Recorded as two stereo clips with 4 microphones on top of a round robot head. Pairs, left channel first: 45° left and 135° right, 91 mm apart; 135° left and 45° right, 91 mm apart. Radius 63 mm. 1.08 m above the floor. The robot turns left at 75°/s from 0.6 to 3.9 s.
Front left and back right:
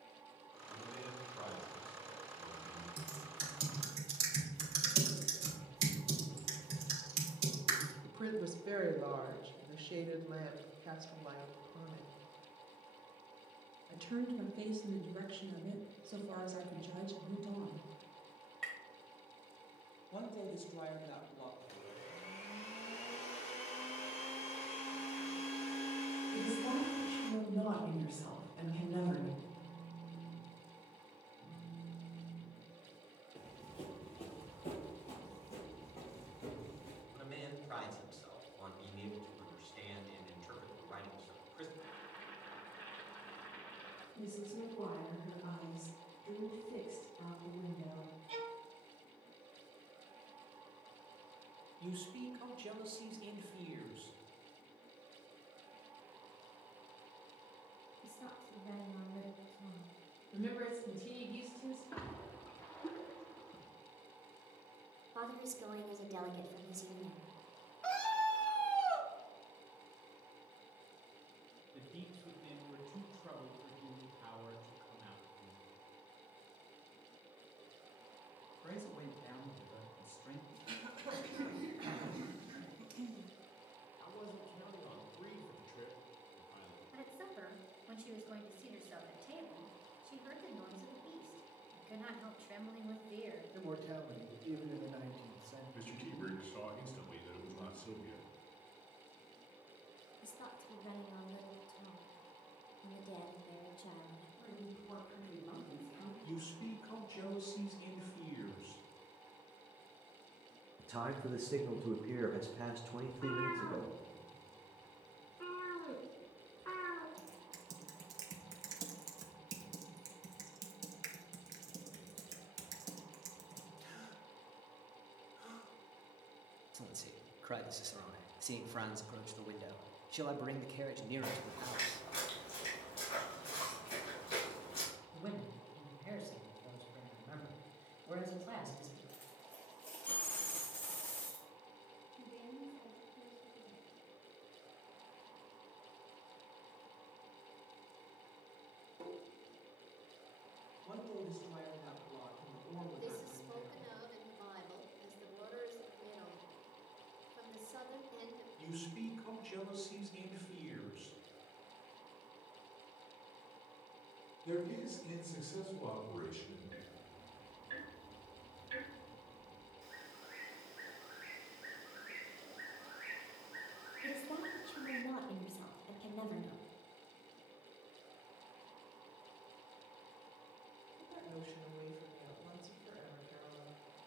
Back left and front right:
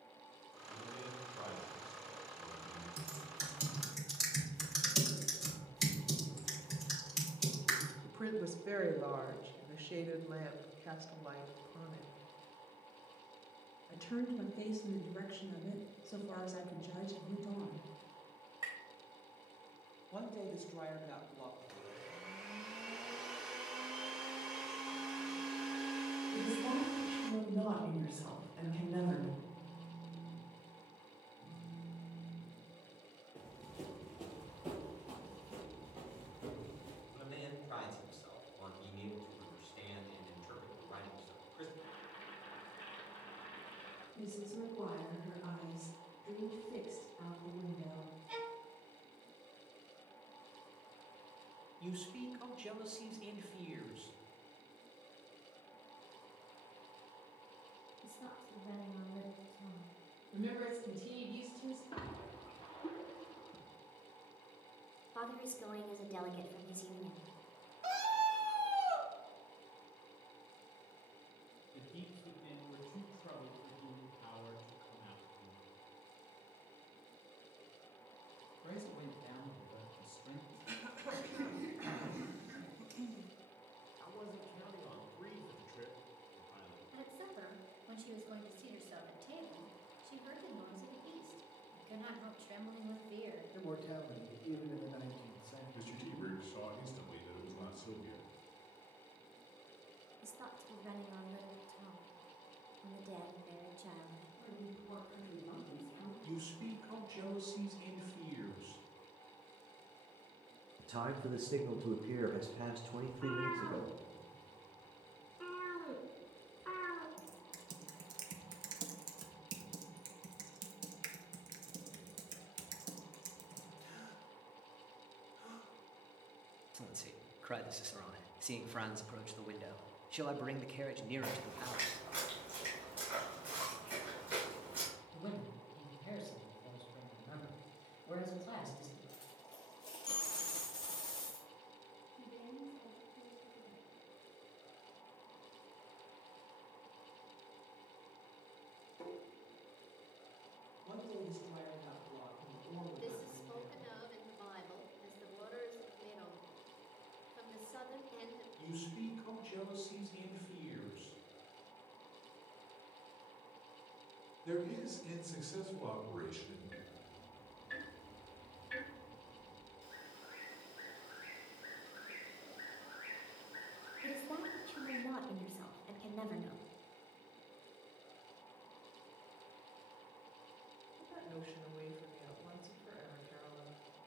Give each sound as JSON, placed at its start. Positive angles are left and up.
{"t": 0.7, "sound": "a man speaking", "azimuth_deg": -35, "distance_m": 2.5}
{"t": 3.0, "sound": "typing on a keyboard", "azimuth_deg": -65, "distance_m": 1.6}
{"t": 8.0, "sound": "a woman speaking", "azimuth_deg": -105, "distance_m": 0.8}
{"t": 13.9, "sound": "a woman speaking", "azimuth_deg": -165, "distance_m": 1.1}
{"t": 18.6, "sound": "tapping", "azimuth_deg": -30, "distance_m": 0.9}
{"t": 20.1, "sound": "a woman speaking", "azimuth_deg": 60, "distance_m": 1.0}
{"t": 21.6, "sound": "a blender", "azimuth_deg": 40, "distance_m": 0.9}
{"t": 26.3, "sound": "a woman speaking", "azimuth_deg": 30, "distance_m": 2.5}
{"t": 29.4, "sound": "a phone buzzing", "azimuth_deg": 25, "distance_m": 3.0}
{"t": 33.4, "sound": "running footsteps", "azimuth_deg": 80, "distance_m": 1.1}
{"t": 37.1, "sound": "a man speaking", "azimuth_deg": 125, "distance_m": 2.5}
{"t": 41.8, "sound": "boiling", "azimuth_deg": 105, "distance_m": 1.3}
{"t": 44.1, "sound": "a woman speaking", "azimuth_deg": 50, "distance_m": 2.5}
{"t": 48.3, "sound": "a violin", "azimuth_deg": -120, "distance_m": 0.7}
{"t": 51.8, "sound": "a man speaking", "azimuth_deg": -125, "distance_m": 1.1}
{"t": 58.0, "sound": "a woman speaking", "azimuth_deg": 100, "distance_m": 1.1}
{"t": 60.3, "sound": "a woman speaking", "azimuth_deg": -30, "distance_m": 3.0}
{"t": 61.9, "sound": "a splash", "azimuth_deg": 105, "distance_m": 0.7}
{"t": 65.2, "sound": "a woman speaking", "azimuth_deg": -160, "distance_m": 0.9}
{"t": 67.8, "sound": "a scream", "azimuth_deg": -35, "distance_m": 1.8}
{"t": 71.7, "sound": "a man speaking", "azimuth_deg": 150, "distance_m": 0.9}
{"t": 78.6, "sound": "a man speaking", "azimuth_deg": 110, "distance_m": 1.2}
{"t": 80.5, "sound": "throat clearing", "azimuth_deg": -105, "distance_m": 1.1}
{"t": 84.0, "sound": "a man speaking", "azimuth_deg": 75, "distance_m": 1.4}
{"t": 86.9, "sound": "a woman speaking", "azimuth_deg": -60, "distance_m": 1.2}
{"t": 93.5, "sound": "a man speaking", "azimuth_deg": 175, "distance_m": 1.2}
{"t": 95.7, "sound": "a man speaking", "azimuth_deg": 115, "distance_m": 1.4}
{"t": 100.2, "sound": "a woman speaking", "azimuth_deg": 15, "distance_m": 1.0}
{"t": 104.4, "sound": "a woman speaking", "azimuth_deg": 105, "distance_m": 1.8}
{"t": 106.2, "sound": "a man speaking", "azimuth_deg": 0, "distance_m": 1.7}
{"t": 110.8, "sound": "a man speaking", "azimuth_deg": -70, "distance_m": 0.5}
{"t": 113.1, "sound": "a cat meowing", "azimuth_deg": 75, "distance_m": 1.0}
{"t": 117.2, "sound": "typing on a keyboard", "azimuth_deg": -85, "distance_m": 0.5}
{"t": 123.8, "sound": "a gasp", "azimuth_deg": 130, "distance_m": 1.7}
{"t": 126.7, "sound": "a man speaking", "azimuth_deg": -120, "distance_m": 0.7}
{"t": 131.2, "sound": "a splash", "azimuth_deg": 25, "distance_m": 3.0}
{"t": 135.1, "sound": "a man speaking", "azimuth_deg": 170, "distance_m": 1.7}
{"t": 139.1, "sound": "a dropped coin", "azimuth_deg": 105, "distance_m": 0.6}
{"t": 142.1, "sound": "a woman speaking", "azimuth_deg": 120, "distance_m": 1.1}
{"t": 149.0, "sound": "tapping", "azimuth_deg": -170, "distance_m": 1.2}
{"t": 150.8, "sound": "a woman speaking", "azimuth_deg": -35, "distance_m": 2.5}
{"t": 152.9, "sound": "a woman speaking", "azimuth_deg": -150, "distance_m": 0.9}
{"t": 158.6, "sound": "a man speaking", "azimuth_deg": 130, "distance_m": 1.7}
{"t": 164.4, "sound": "a man speaking", "azimuth_deg": 40, "distance_m": 2.5}
{"t": 166.7, "sound": "ticking", "azimuth_deg": -145, "distance_m": 1.9}
{"t": 169.8, "sound": "a bird", "azimuth_deg": 135, "distance_m": 2.0}
{"t": 174.0, "sound": "a woman speaking", "azimuth_deg": 65, "distance_m": 1.2}
{"t": 181.0, "sound": "a woman speaking", "azimuth_deg": -115, "distance_m": 1.4}